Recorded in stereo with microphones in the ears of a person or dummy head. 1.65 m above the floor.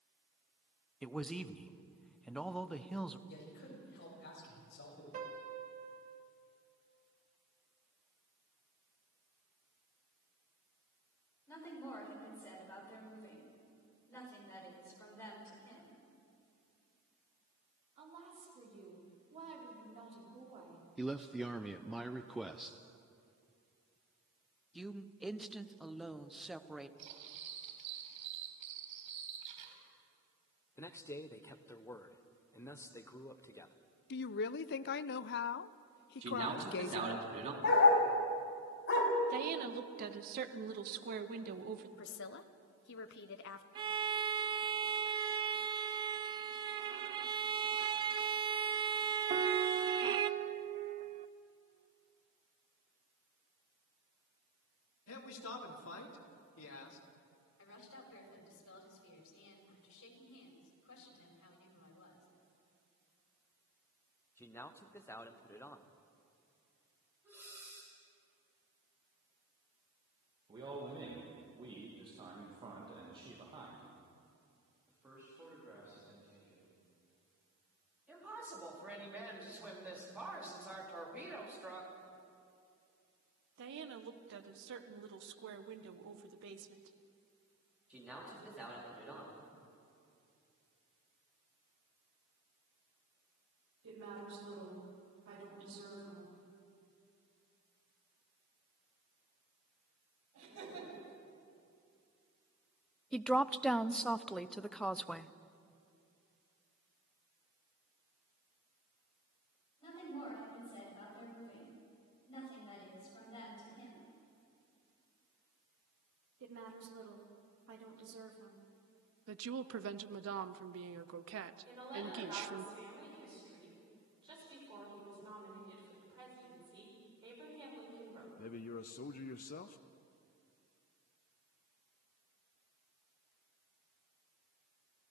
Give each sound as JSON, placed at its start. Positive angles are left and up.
{"t": 1.0, "sound": "a man speaking", "side_deg": 5, "distance_m": 0.9}
{"t": 3.3, "sound": "a man speaking", "side_deg": 65, "distance_m": 7.5}
{"t": 5.1, "sound": "a piano", "side_deg": -40, "distance_m": 1.3}
{"t": 11.5, "sound": "a woman speaking", "side_deg": 15, "distance_m": 5.0}
{"t": 18.0, "sound": "a woman speaking", "side_deg": -35, "distance_m": 4.5}
{"t": 21.0, "sound": "a man speaking", "side_deg": -5, "distance_m": 0.6}
{"t": 24.8, "sound": "a woman speaking", "side_deg": -5, "distance_m": 0.8}
{"t": 27.0, "sound": "cutlery clinking", "side_deg": -45, "distance_m": 4.0}
{"t": 30.8, "sound": "a man speaking", "side_deg": 15, "distance_m": 0.6}
{"t": 34.1, "sound": "a woman speaking", "side_deg": 55, "distance_m": 0.6}
{"t": 36.2, "sound": "a man speaking", "side_deg": -40, "distance_m": 4.0}
{"t": 37.6, "sound": "a dog barking", "side_deg": 75, "distance_m": 4.0}
{"t": 39.3, "sound": "a woman speaking", "side_deg": -50, "distance_m": 1.4}
{"t": 42.0, "sound": "a woman speaking", "side_deg": 75, "distance_m": 1.1}
{"t": 43.8, "sound": "a violin", "side_deg": -25, "distance_m": 0.5}
{"t": 49.3, "sound": "a piano", "side_deg": -40, "distance_m": 0.8}
{"t": 55.1, "sound": "a man speaking", "side_deg": 85, "distance_m": 3.0}
{"t": 57.6, "sound": "a woman speaking", "side_deg": 80, "distance_m": 5.0}
{"t": 64.4, "sound": "a man speaking", "side_deg": 15, "distance_m": 1.2}
{"t": 67.2, "sound": "breathing", "side_deg": -10, "distance_m": 5.5}
{"t": 70.5, "sound": "a man speaking", "side_deg": -25, "distance_m": 2.5}
{"t": 74.9, "sound": "a man speaking", "side_deg": -10, "distance_m": 4.0}
{"t": 78.1, "sound": "a woman speaking", "side_deg": -5, "distance_m": 4.0}
{"t": 83.6, "sound": "a woman speaking", "side_deg": -70, "distance_m": 1.3}
{"t": 87.9, "sound": "a man speaking", "side_deg": -5, "distance_m": 4.0}
{"t": 93.8, "sound": "a woman speaking", "side_deg": -85, "distance_m": 8.5}
{"t": 100.3, "sound": "laughter", "side_deg": -85, "distance_m": 9.0}
{"t": 103.1, "sound": "a woman speaking", "side_deg": 5, "distance_m": 0.5}
{"t": 109.8, "sound": "a woman speaking", "side_deg": 30, "distance_m": 10.0}
{"t": 116.4, "sound": "a woman speaking", "side_deg": -75, "distance_m": 2.5}
{"t": 119.3, "sound": "a woman speaking", "side_deg": -75, "distance_m": 0.7}
{"t": 121.7, "sound": "a woman speaking", "side_deg": -25, "distance_m": 6.5}
{"t": 128.4, "sound": "a man speaking", "side_deg": 50, "distance_m": 0.6}